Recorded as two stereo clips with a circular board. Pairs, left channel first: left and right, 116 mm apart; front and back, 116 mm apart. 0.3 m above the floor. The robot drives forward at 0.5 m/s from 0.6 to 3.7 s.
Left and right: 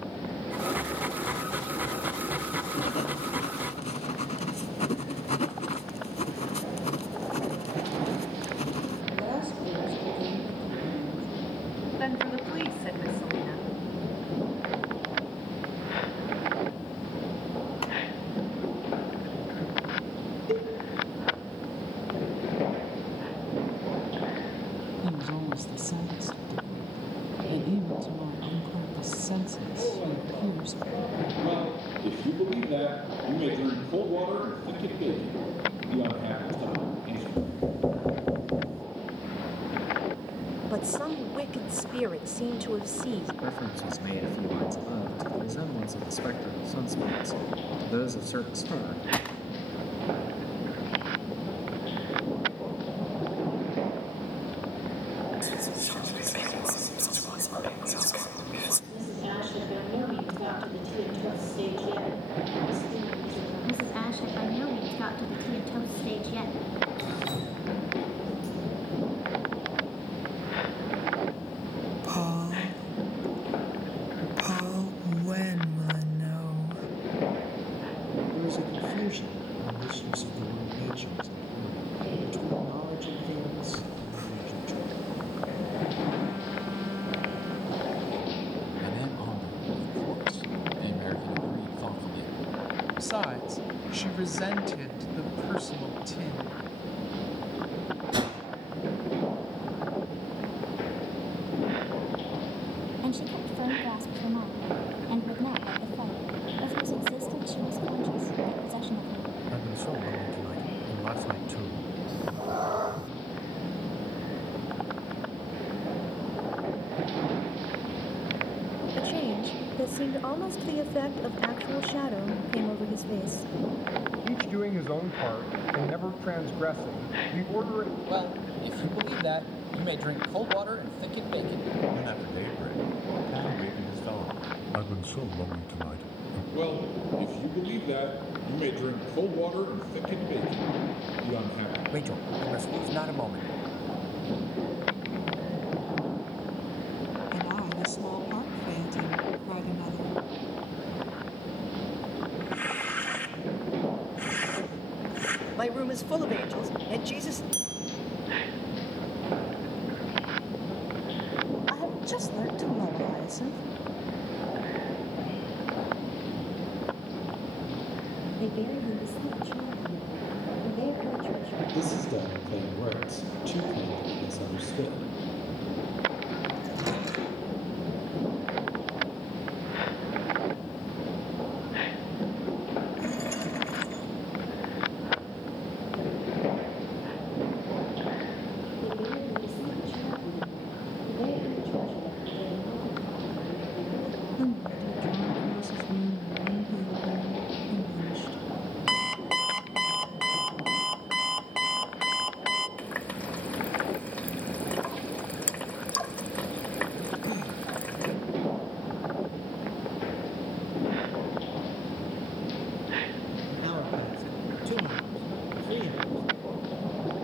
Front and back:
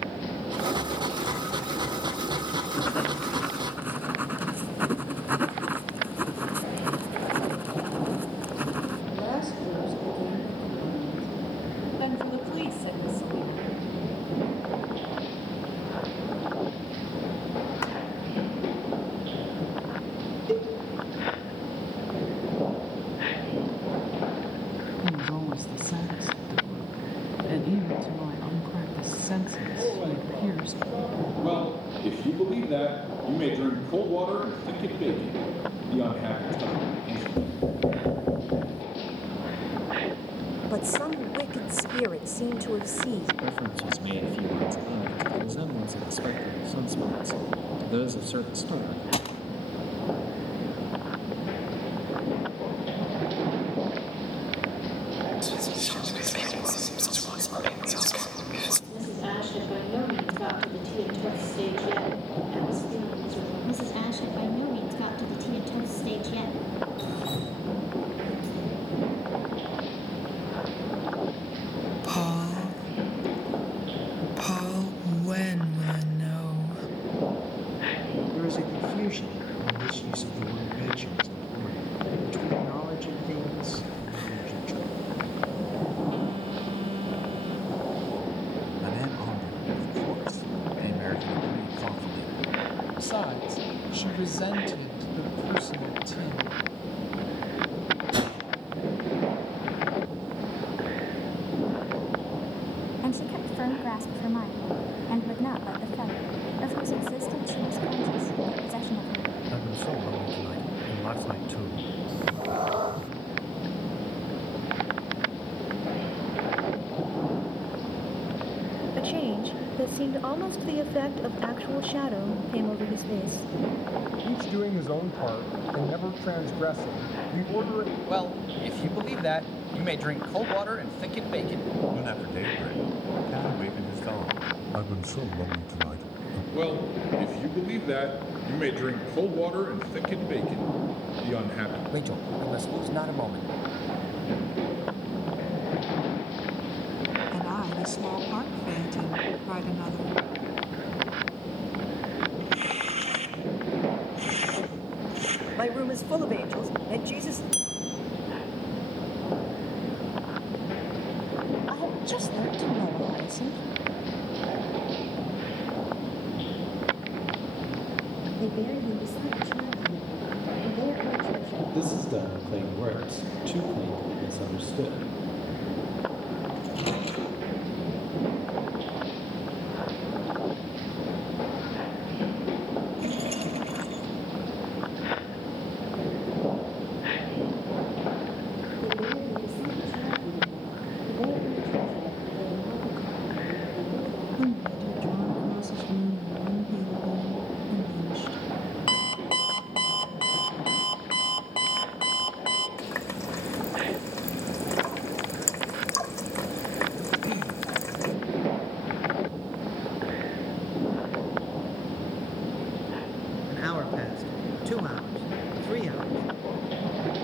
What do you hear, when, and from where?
2.8 s writing: 65° left, 0.7 m; by 9.0 s 105° left, 0.6 m
9.1 s a woman speaking: 50° right, 9 m
12.0 s a woman speaking: 15° left, 2.5 m
17.8 s chopping: 65° left, 1.9 m
20.5 s a cowbell: 90° right, 8 m
25.0 s a woman speaking: 105° right, 1.9 m
29.8 s a man speaking: 110° left, 5 m
31.4 s a man speaking: 90° right, 7 m
37.4 s knocking: 10° left, 1.2 m
40.7 s a woman speaking: 20° right, 0.9 m
43.4 s a man speaking: 150° left, 3 m
49.1 s a gunshot: 15° left, 1.3 m
55.4 s whispering: 75° left, 0.9 m
58.9 s a woman speaking: 85° right, 10 m
63.6 s a woman speaking: 15° left, 3 m
67.0 s dripping: 35° left, 8.5 m
72.0 s a woman speaking: 85° right, 1.0 m
78.3 s a man speaking: 80° right, 3 m
83.7 s a phone buzzing: 150° right, 3 m
88.8 s a man speaking: 120° left, 1.9 m
93.0 s a woman speaking: straight ahead, 1.4 m
98.1 s a whoosh: 135° right, 1.7 m
103.0 s a woman speaking: 65° right, 2 m
109.5 s a man speaking: 50° right, 0.9 m
112.1 s a cat meowing: 140° right, 1.5 m
119.0 s a woman speaking: 125° left, 1.0 m
124.2 s a man speaking: 20° left, 1.2 m
128.1 s a man speaking: 85° right, 1.4 m
131.9 s a man speaking: 60° left, 2 m
134.8 s a man speaking: 145° left, 1.2 m
136.5 s a man speaking: 95° left, 4 m
141.9 s a man speaking: 150° right, 1.5 m
147.3 s a woman speaking: 85° left, 2.5 m
152.4 s tearing paper: 160° left, 2.5 m
155.6 s a man speaking: 175° left, 1.4 m
157.5 s a bell: 95° right, 0.9 m
161.7 s a woman speaking: 35° left, 1.8 m
168.4 s a woman speaking: 60° left, 6.5 m
171.7 s a man speaking: 100° left, 6.5 m
176.6 s a microwave: 30° right, 6.5 m
183.0 s a rattle: 155° left, 3 m
188.8 s a woman speaking: 110° left, 9 m
194.4 s a woman speaking: 135° left, 3.5 m
198.9 s an alarm clock: 5° right, 0.6 m
202.8 s a running tap: 30° left, 0.6 m
207.2 s throat clearing: 140° left, 1.9 m
213.5 s a man speaking: 90° right, 4 m